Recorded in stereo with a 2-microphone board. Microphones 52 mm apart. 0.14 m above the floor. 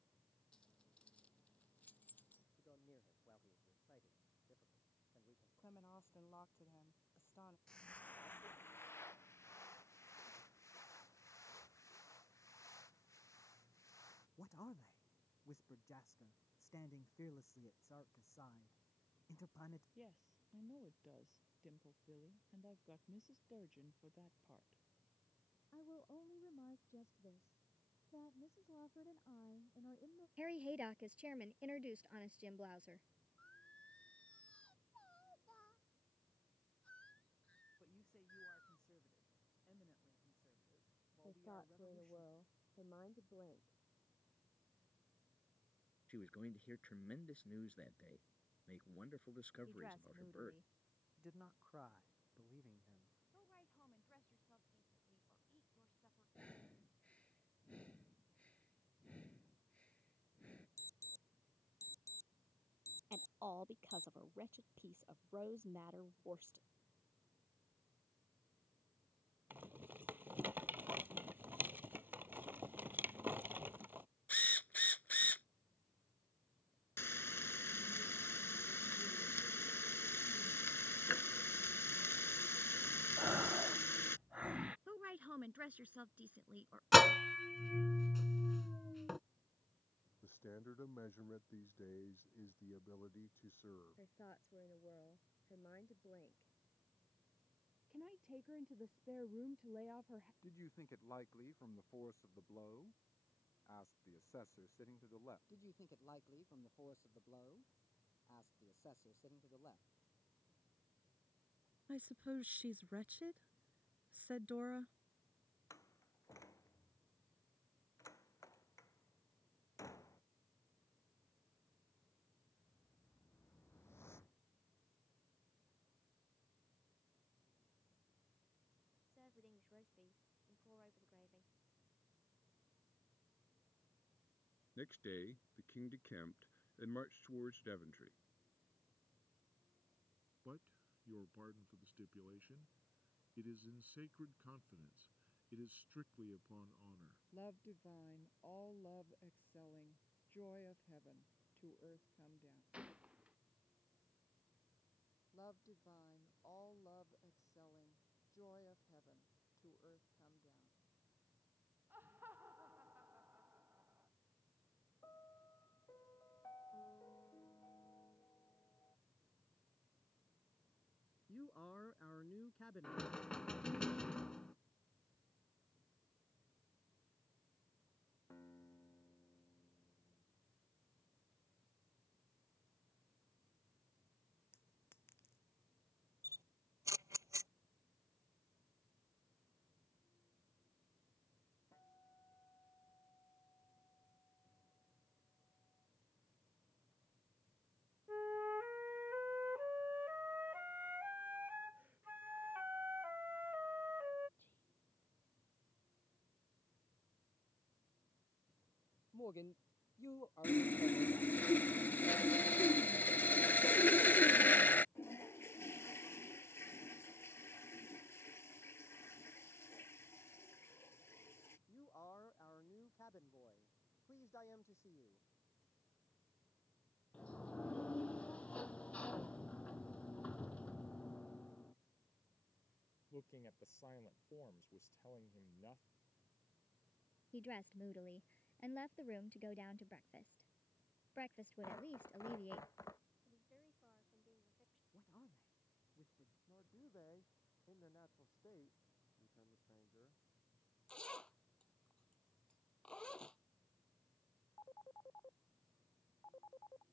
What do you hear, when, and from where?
0.5 s keys jangling: 15° left (ahead or behind); by 2.5 s 35° left (ahead or behind)
2.6 s a man speaking: 35° left (ahead or behind)
5.6 s a woman speaking: 50° left (ahead or behind)
7.7 s footsteps: 15° left (ahead or behind); by 14.3 s 75° left (ahead or behind)
14.4 s a man speaking: 70° left (ahead or behind)
19.9 s a woman speaking: 10° right (ahead or behind)
25.7 s a woman speaking: 55° left (ahead or behind)
30.4 s a woman speaking: 25° right (ahead or behind)
33.4 s singing: 20° left (ahead or behind)
37.8 s a man speaking: 10° left (ahead or behind)
41.2 s a woman speaking: 50° left (ahead or behind)
46.1 s a man speaking: 25° left (ahead or behind)
49.6 s a woman speaking: 35° right (ahead or behind)
51.2 s a man speaking: 15° right (ahead or behind)
53.3 s a woman speaking: 20° left (ahead or behind)
56.4 s breathing: 25° left (ahead or behind)
60.8 s an alarm: 65° left (ahead or behind)
63.1 s a woman speaking: 45° right (ahead or behind)
69.5 s a rattle: 40° right (ahead or behind)
74.3 s a drill: 30° left (ahead or behind)
77.0 s frying: 50° left (ahead or behind)
83.2 s a gasp: 25° right (ahead or behind)
84.9 s a woman speaking: 30° right (ahead or behind)
86.9 s a bell: 5° right (ahead or behind)
90.2 s a man speaking: 40° left (ahead or behind)
94.0 s a woman speaking: 55° left (ahead or behind)
97.9 s a woman speaking: 15° right (ahead or behind)
100.4 s a man speaking: 65° left (ahead or behind)
105.5 s a man speaking: 65° left (ahead or behind)
111.9 s a woman speaking: 30° right (ahead or behind)
115.7 s a door slam: 70° left (ahead or behind)
122.6 s a whoosh: 45° left (ahead or behind)
129.1 s a woman speaking: 5° right (ahead or behind)
134.8 s a man speaking: 45° left (ahead or behind)
140.4 s a man speaking: 30° right (ahead or behind)
147.3 s a woman speaking: 35° left (ahead or behind)
152.7 s a gunshot: 25° right (ahead or behind)
155.3 s a woman speaking: 75° left (ahead or behind)
161.9 s laughter: 40° right (ahead or behind)
165.0 s a piano: 55° left (ahead or behind)
171.3 s a man speaking: 15° left (ahead or behind)
172.8 s knocking: 15° left (ahead or behind)
178.3 s a guitar: 55° left (ahead or behind)
184.5 s a clink: 45° left (ahead or behind)
186.2 s a camera shutter: 70° right (ahead or behind)
191.7 s a guitar: 55° left (ahead or behind)
198.1 s a flute: 35° right (ahead or behind)
204.4 s whispering: 40° left (ahead or behind)
209.1 s a man speaking: 70° left (ahead or behind)
210.4 s sawing: 40° left (ahead or behind)
214.9 s a toilet flushing: 50° left (ahead or behind)
221.7 s a man speaking: 60° left (ahead or behind)
227.1 s a sliding door: 20° left (ahead or behind)
233.1 s a man speaking: 55° left (ahead or behind)
237.3 s a woman speaking: 25° left (ahead or behind)
241.6 s tearing paper: 80° left
243.2 s a woman speaking: centre (ahead or behind)
244.9 s a man speaking: 35° left (ahead or behind)
246.5 s a man speaking: 75° left (ahead or behind)
250.9 s a zipper: 15° left (ahead or behind)
254.6 s a phone ringing: 85° left